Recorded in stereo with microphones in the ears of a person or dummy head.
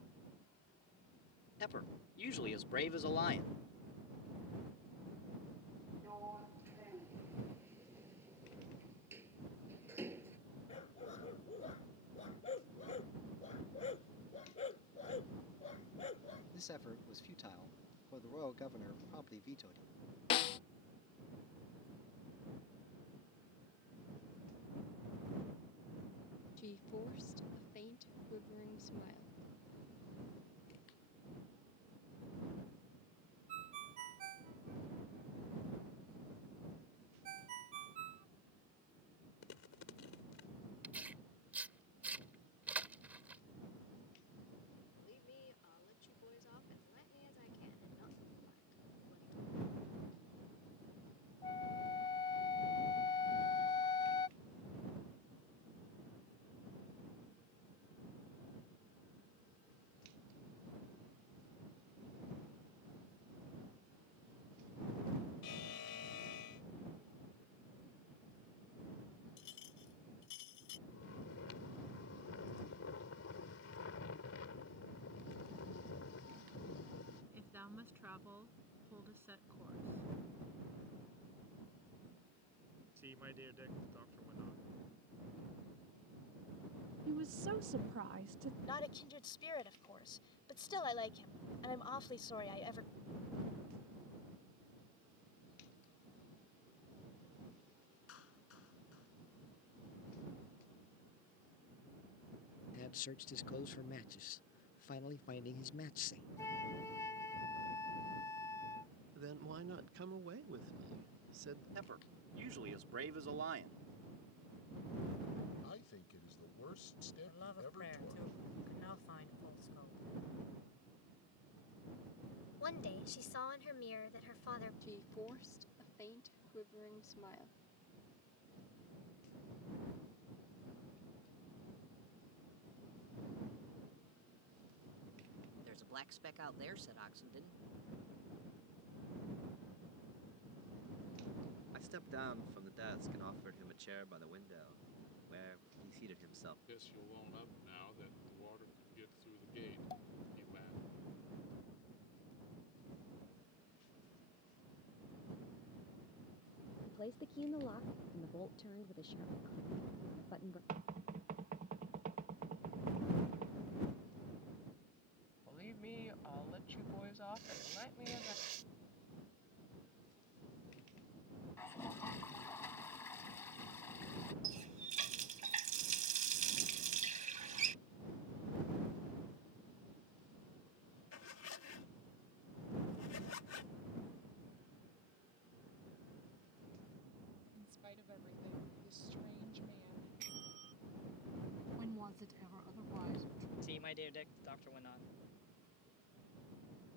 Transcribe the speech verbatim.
Pepper, usually as brave as a lion. This effort was futile, for the royal governor promptly vetoed it. She forced a faint, quivering smile. Must travel, hold a set course. See, my dear Dick, Doctor went on. He was so surprised to... Not a kindred spirit, of course, but still I like him, and I'm awfully sorry I ever... Dad searched his clothes for matches, finally finding his match safe. Then why not come away with me? Said Pepper, usually as brave as a lion. I think it is the worst step I love a ever prayer, taught. Too. Could now find full scope. One day, she saw in her mirror that her father... She forced a faint, quivering smile. There's a black speck out there, said Oxenden. I stepped down from the desk and offered him a chair by the window, where he seated himself. Guess you'll own up now that the water can get through the gate, he laughed. He placed the key in the lock, and the bolt turned with a sharp click. The button broke. Believe me, I'll let you boys off as lightly as I... Of everything, this strange man. When was it ever otherwise? See, my dear Dick, the doctor went on.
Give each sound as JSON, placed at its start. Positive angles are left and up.
{"t": 1.6, "sound": "a man speaking", "side_deg": 55}
{"t": 6.0, "sound": "a sliding door", "side_deg": -15}
{"t": 10.7, "sound": "a dog barking", "side_deg": 35}
{"t": 16.5, "sound": "a man speaking", "side_deg": 20}
{"t": 20.3, "sound": "a snare drum", "side_deg": 35}
{"t": 26.6, "sound": "a woman speaking", "side_deg": 50}
{"t": 33.5, "sound": "a ringtone", "side_deg": -50}
{"t": 39.4, "sound": "chewing", "side_deg": 70}
{"t": 40.8, "sound": "tearing paper", "side_deg": -10}
{"t": 45.0, "sound": "a woman speaking", "side_deg": 85}
{"t": 51.4, "sound": "a flute", "side_deg": 25}
{"t": 65.4, "sound": "a buzzer", "side_deg": 75}
{"t": 69.4, "sound": "a clink", "side_deg": 75}
{"t": 70.9, "sound": "snoring", "side_deg": 80}
{"t": 77.3, "sound": "a woman speaking", "side_deg": -10}
{"t": 83.0, "sound": "a man speaking", "side_deg": -15}
{"t": 87.1, "sound": "a woman speaking", "side_deg": -80}
{"t": 88.6, "sound": "a woman speaking", "side_deg": 25}
{"t": 98.1, "sound": "a clap", "side_deg": 85}
{"t": 102.7, "sound": "a man speaking", "side_deg": 50}
{"t": 106.4, "sound": "a flute", "side_deg": 20}
{"t": 109.2, "sound": "a woman speaking", "side_deg": -70}
{"t": 111.8, "sound": "a man speaking", "side_deg": -80}
{"t": 115.6, "sound": "a man speaking", "side_deg": 85}
{"t": 117.3, "sound": "a man speaking", "side_deg": 85}
{"t": 122.6, "sound": "a woman speaking", "side_deg": 80}
{"t": 124.8, "sound": "a woman speaking", "side_deg": 20}
{"t": 135.7, "sound": "a man speaking", "side_deg": -85}
{"t": 141.7, "sound": "a man speaking", "side_deg": -65}
{"t": 146.7, "sound": "a man speaking", "side_deg": 55}
{"t": 149.9, "sound": "a pop", "side_deg": 30}
{"t": 156.9, "sound": "a woman speaking", "side_deg": 20}
{"t": 160.7, "sound": "knocking", "side_deg": -45}
{"t": 165.5, "sound": "a woman speaking", "side_deg": 10}
{"t": 167.3, "sound": "writing", "side_deg": -50}
{"t": 171.6, "sound": "a toilet flushing", "side_deg": 15}
{"t": 174.4, "sound": "a running tap", "side_deg": -45}
{"t": 181.1, "sound": "a zipper", "side_deg": 80}
{"t": 187.5, "sound": "a woman speaking", "side_deg": -30}
{"t": 190.2, "sound": "a bell", "side_deg": -50}
{"t": 191.8, "sound": "a woman speaking", "side_deg": -20}
{"t": 193.6, "sound": "a man speaking", "side_deg": 50}